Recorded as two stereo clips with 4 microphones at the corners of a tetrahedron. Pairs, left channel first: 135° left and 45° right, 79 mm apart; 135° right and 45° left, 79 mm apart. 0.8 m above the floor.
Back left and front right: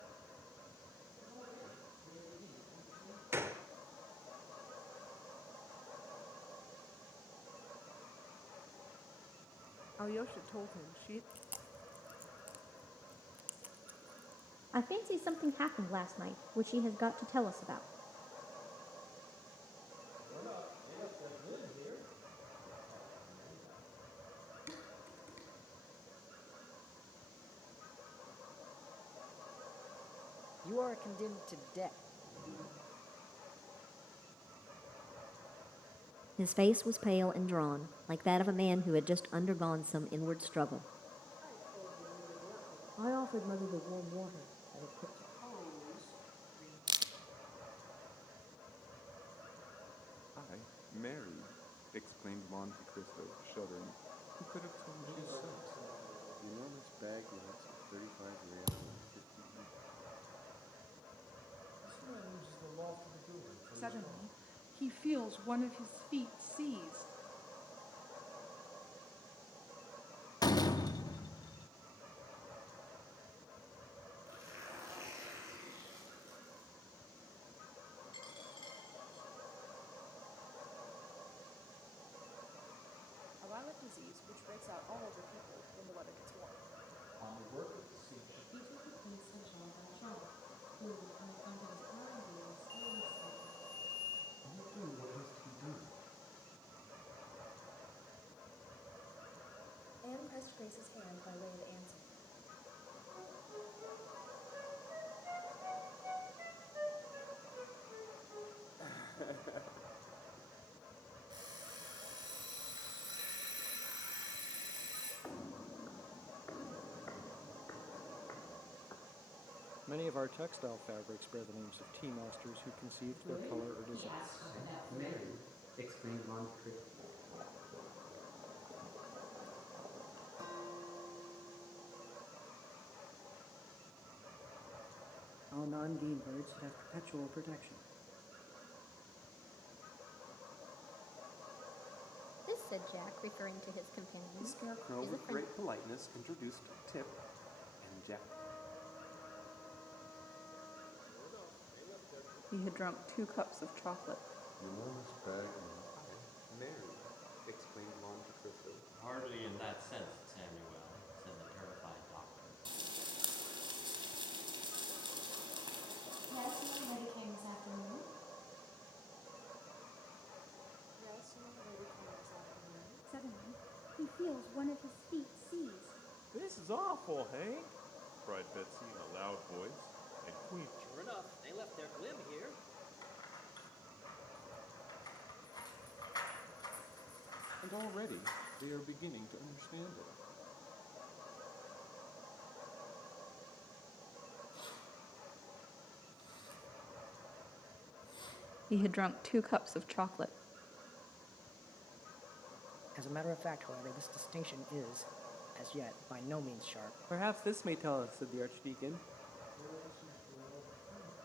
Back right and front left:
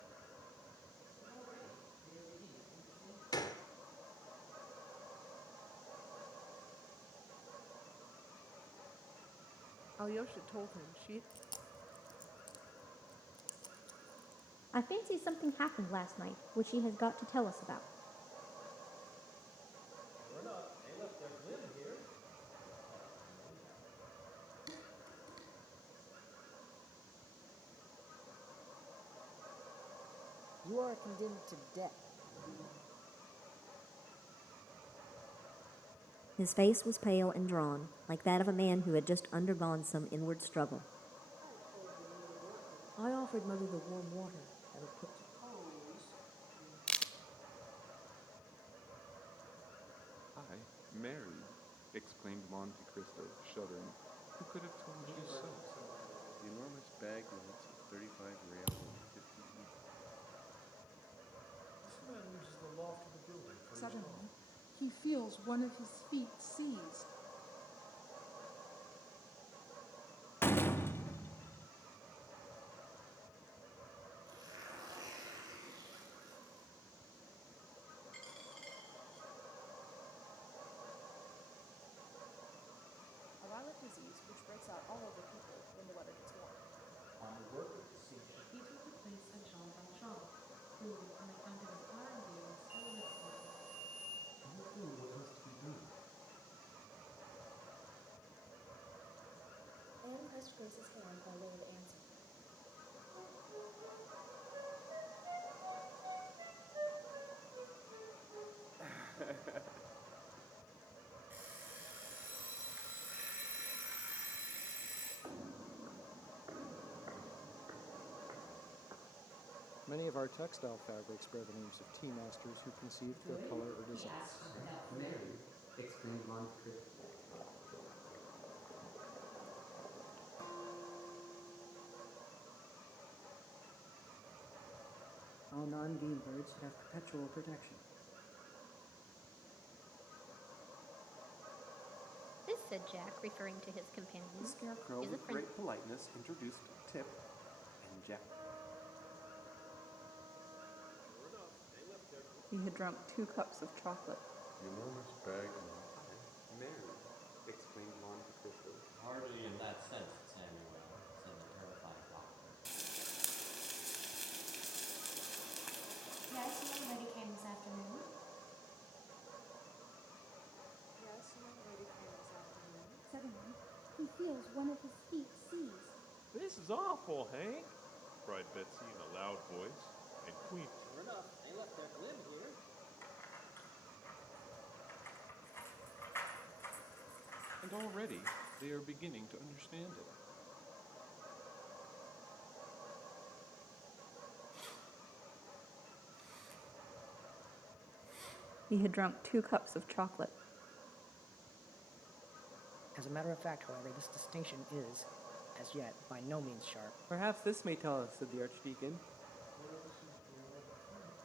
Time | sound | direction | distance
1.2 | a man speaking | 55° right | 8.5 m
3.3 | a gunshot | 105° right | 1.6 m
10.0 | a woman speaking | 95° left | 0.8 m
11.3 | chewing | 115° right | 1.1 m
14.7 | a woman speaking | 90° right | 0.7 m
20.2 | a man speaking | 40° right | 4.5 m
24.7 | dishes clattering | 15° left | 5 m
30.6 | a man speaking | 55° left | 0.8 m
32.0 | a whoosh | 75° right | 10 m
36.4 | a woman speaking | 105° right | 0.5 m
41.4 | a woman speaking | 30° left | 3 m
43.0 | a woman speaking | 50° right | 1.3 m
45.2 | a woman speaking | 60° left | 6 m
46.9 | a crack | 60° right | 1.0 m
50.4 | a man speaking | 105° left | 1.1 m
55.0 | a man speaking | 65° right | 9 m
56.4 | a man speaking | 55° right | 1.4 m
58.7 | a thud | 20° right | 1.4 m
61.8 | a man speaking | 50° right | 4 m
63.8 | a woman speaking | 115° right | 1.8 m
70.4 | a door slam | 165° left | 0.8 m
74.3 | tearing paper | 10° left | 9.5 m
78.1 | a dropped coin | 140° left | 5 m
83.4 | a woman speaking | 90° right | 1.8 m
87.2 | a man speaking | 5° right | 4 m
88.5 | a woman speaking | 135° left | 7.5 m
92.7 | an explosion | 30° right | 9.5 m
94.4 | a man speaking | 140° right | 6.5 m
100.0 | a woman speaking | 75° left | 3.5 m
103.1 | a flute | 10° left | 6.5 m
108.8 | laughter | 115° left | 1.5 m
111.3 | an alarm clock | 20° right | 7.5 m
115.2 | footsteps | 65° left | 1.6 m
119.9 | a man speaking | 105° right | 0.6 m
123.1 | a woman speaking | 15° right | 6.5 m
124.4 | a man speaking | 90° right | 9.5 m
126.8 | boiling | 75° right | 2.5 m
130.4 | a guitar | 90° right | 6.5 m
135.5 | a man speaking | 95° right | 1.2 m
142.5 | a woman speaking | 115° left | 0.9 m
144.4 | a man speaking | 175° left | 1.9 m
148.3 | a trumpet | 65° left | 3 m
151.0 | a man speaking | 105° left | 2.5 m
152.5 | a woman speaking | 85° left | 1.2 m
154.6 | a man speaking | 150° left | 3.5 m
156.0 | a man speaking | 175° left | 3 m
158.9 | a man speaking | 50° left | 6.5 m
162.7 | frying | 45° right | 3.5 m
166.3 | a woman speaking | 50° right | 7 m
171.0 | a woman speaking | 85° right | 2 m
173.1 | a woman speaking | 75° left | 1.2 m
176.3 | a man speaking | 25° right | 1.1 m
180.8 | a man speaking | 45° left | 2.5 m
183.0 | keys jangling | 165° left | 4.5 m
187.6 | a man speaking | 120° left | 1.4 m
194.5 | keys jangling | 135° left | 4.5 m
198.7 | a woman speaking | 30° left | 0.7 m
202.9 | a man speaking | straight ahead | 0.6 m
207.1 | a man speaking | straight ahead | 0.9 m
209.6 | a man speaking | 5° left | 7.5 m